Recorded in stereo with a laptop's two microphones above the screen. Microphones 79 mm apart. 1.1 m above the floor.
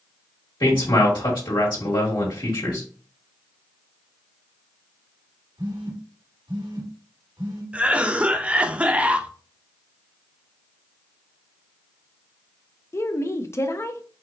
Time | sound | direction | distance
0.6 | a man speaking | 75° left (ahead or behind) | 2 m
5.6 | a phone buzzing | 70° right (ahead or behind) | 1.9 m
7.7 | a cough | 15° right (ahead or behind) | 0.7 m
12.9 | a woman speaking | 35° left (ahead or behind) | 0.5 m